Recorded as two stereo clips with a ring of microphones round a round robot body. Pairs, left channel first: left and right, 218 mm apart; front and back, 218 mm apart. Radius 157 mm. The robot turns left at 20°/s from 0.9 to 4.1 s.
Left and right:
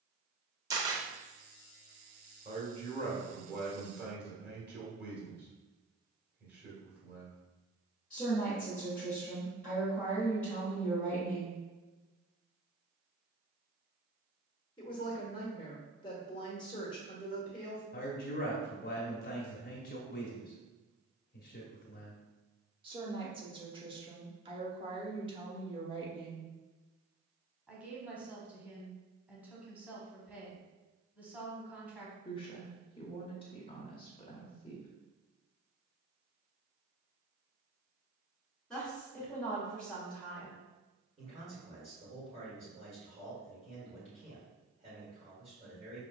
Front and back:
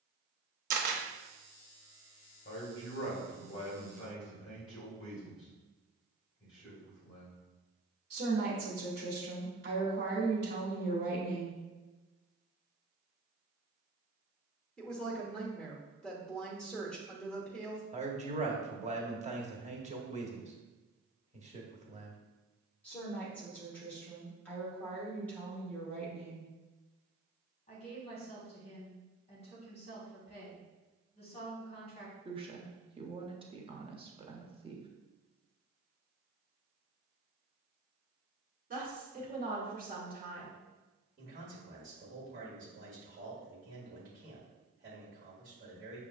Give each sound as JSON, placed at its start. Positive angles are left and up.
{"t": 0.7, "sound": "a camera shutter", "azimuth_deg": -155, "distance_m": 0.6}
{"t": 2.5, "sound": "a man speaking", "azimuth_deg": -35, "distance_m": 1.9}
{"t": 8.1, "sound": "a woman speaking", "azimuth_deg": 175, "distance_m": 1.2}
{"t": 14.8, "sound": "a woman speaking", "azimuth_deg": 80, "distance_m": 1.1}
{"t": 17.9, "sound": "a man speaking", "azimuth_deg": 130, "distance_m": 1.2}
{"t": 22.8, "sound": "a woman speaking", "azimuth_deg": -70, "distance_m": 1.1}
{"t": 27.7, "sound": "a woman speaking", "azimuth_deg": -15, "distance_m": 1.4}
{"t": 32.2, "sound": "a woman speaking", "azimuth_deg": 135, "distance_m": 0.9}
{"t": 38.7, "sound": "a woman speaking", "azimuth_deg": 175, "distance_m": 1.5}
{"t": 41.2, "sound": "a man speaking", "azimuth_deg": -150, "distance_m": 1.5}